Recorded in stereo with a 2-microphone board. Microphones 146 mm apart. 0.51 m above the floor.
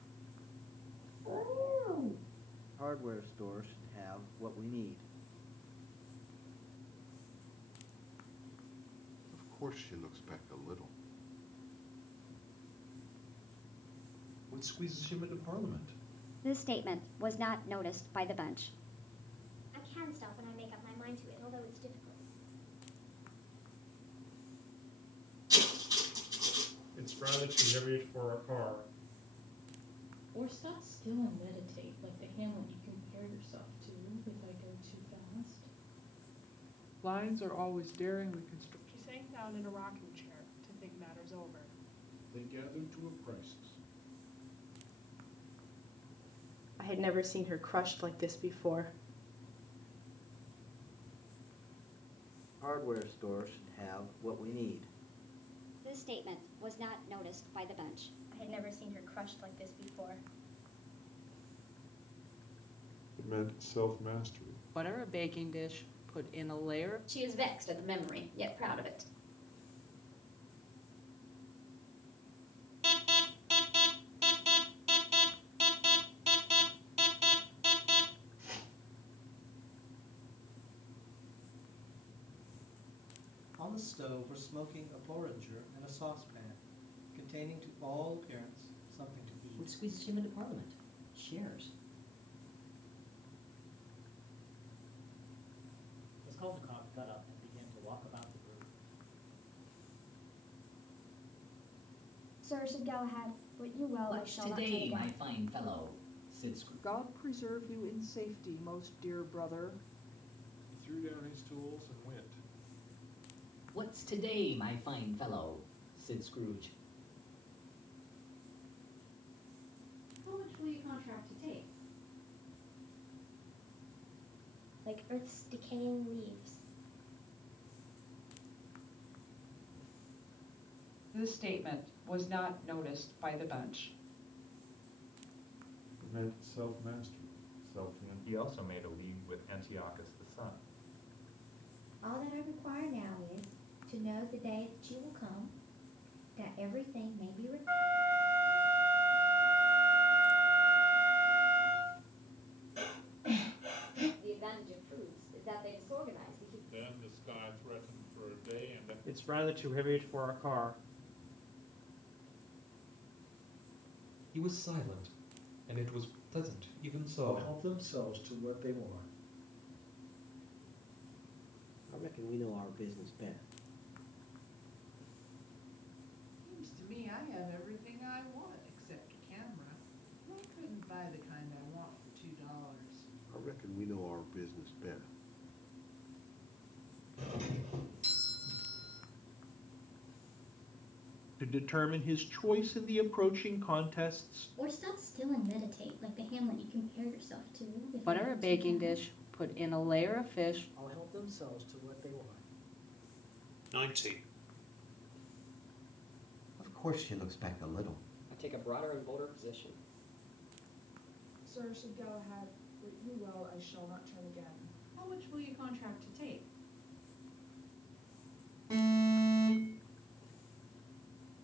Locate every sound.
1.2 s a cat meowing: 65° right (ahead or behind), 2 m
2.8 s a man speaking: 15° right (ahead or behind), 0.7 m
9.3 s a man speaking: centre (ahead or behind), 1.0 m
14.5 s a man speaking: 25° right (ahead or behind), 2.5 m
16.4 s a woman speaking: 15° left (ahead or behind), 0.6 m
19.7 s a woman speaking: 55° right (ahead or behind), 3.5 m
25.5 s writing: 25° right (ahead or behind), 2 m
26.9 s a man speaking: 25° right (ahead or behind), 7.5 m
30.3 s a woman speaking: 60° right (ahead or behind), 1.7 m
37.0 s a woman speaking: 15° left (ahead or behind), 1.1 m
38.9 s a woman speaking: centre (ahead or behind), 2 m
42.3 s a man speaking: 25° right (ahead or behind), 5 m
46.8 s a woman speaking: 25° right (ahead or behind), 1.1 m
52.6 s a man speaking: 15° left (ahead or behind), 1.2 m
55.8 s a woman speaking: 45° right (ahead or behind), 1.1 m
58.3 s a woman speaking: 5° right (ahead or behind), 2.5 m
63.2 s a man speaking: 50° left (ahead or behind), 1.4 m
64.8 s a woman speaking: 5° left (ahead or behind), 0.9 m
67.1 s a woman speaking: 55° right (ahead or behind), 2 m
72.8 s an alarm: 50° right (ahead or behind), 3.5 m
78.4 s a whoosh: 15° right (ahead or behind), 1.9 m
83.6 s a man speaking: 50° right (ahead or behind), 4 m
89.6 s a man speaking: 40° right (ahead or behind), 2.5 m
96.2 s a man speaking: 60° right (ahead or behind), 3 m
102.4 s a woman speaking: 5° left (ahead or behind), 1.6 m
104.1 s a man speaking: 45° right (ahead or behind), 4 m
106.8 s a woman speaking: 20° left (ahead or behind), 0.8 m
110.7 s a man speaking: 15° left (ahead or behind), 1.4 m
113.7 s a man speaking: 35° left (ahead or behind), 1.8 m
120.2 s a woman speaking: 65° right (ahead or behind), 4 m
124.8 s a woman speaking: 60° right (ahead or behind), 1.9 m
131.1 s a woman speaking: 5° right (ahead or behind), 3.5 m
136.0 s a man speaking: 45° right (ahead or behind), 4 m
138.2 s a man speaking: 40° left (ahead or behind), 1.9 m
142.0 s a woman speaking: 70° right (ahead or behind), 1.8 m
147.7 s a flute: 15° right (ahead or behind), 0.6 m
152.8 s breathing: 50° right (ahead or behind), 7 m
154.2 s a woman speaking: 60° right (ahead or behind), 1.9 m
156.7 s a man speaking: 65° right (ahead or behind), 2 m
159.1 s a man speaking: 30° right (ahead or behind), 0.9 m
164.3 s a man speaking: 60° right (ahead or behind), 1.7 m
167.2 s a man speaking: 70° right (ahead or behind), 3.5 m
171.9 s a man speaking: 50° left (ahead or behind), 1.2 m
176.4 s a woman speaking: 70° right (ahead or behind), 4 m
183.3 s a man speaking: 15° left (ahead or behind), 1.1 m
187.2 s a doorbell: 55° right (ahead or behind), 2.5 m
191.4 s a man speaking: 10° left (ahead or behind), 0.8 m
194.6 s a woman speaking: 10° right (ahead or behind), 5.5 m
198.1 s a woman speaking: 10° left (ahead or behind), 0.9 m
200.8 s a man speaking: 25° right (ahead or behind), 1.6 m
203.7 s a man speaking: 45° right (ahead or behind), 0.9 m
206.6 s a man speaking: 25° left (ahead or behind), 1.9 m
208.3 s a man speaking: 40° left (ahead or behind), 1.4 m
211.5 s a woman speaking: 25° right (ahead or behind), 7 m
215.0 s a woman speaking: 55° right (ahead or behind), 4.5 m
218.7 s an alarm: 25° right (ahead or behind), 5.5 m